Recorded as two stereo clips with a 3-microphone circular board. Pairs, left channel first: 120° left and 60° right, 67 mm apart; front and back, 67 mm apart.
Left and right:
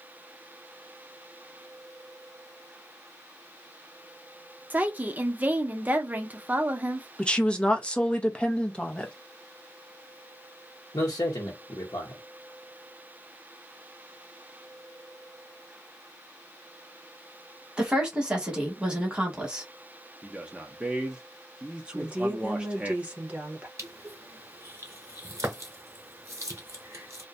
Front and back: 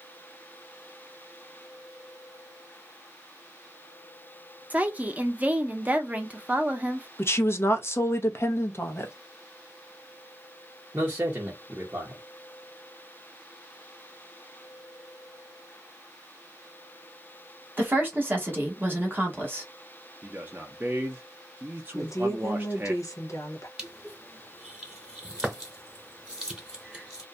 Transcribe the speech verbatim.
Psyche in vain endeavoring to follow him. But she was not solely dependent on it. Most certainly, he replied. The first necessity was an accomplice. He does not bathe, eats with unwashed hands.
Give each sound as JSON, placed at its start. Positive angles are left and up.
{"t": 4.7, "sound": "a woman speaking", "azimuth_deg": -120, "distance_m": 0.7}
{"t": 7.2, "sound": "a woman speaking", "azimuth_deg": 45, "distance_m": 0.7}
{"t": 10.9, "sound": "a man speaking", "azimuth_deg": 120, "distance_m": 0.8}
{"t": 17.8, "sound": "a woman speaking", "azimuth_deg": -135, "distance_m": 1.1}
{"t": 20.2, "sound": "a man speaking", "azimuth_deg": -130, "distance_m": 0.5}
{"t": 21.9, "sound": "a woman speaking", "azimuth_deg": 0, "distance_m": 1.0}
{"t": 23.8, "sound": "crushing", "azimuth_deg": -100, "distance_m": 0.9}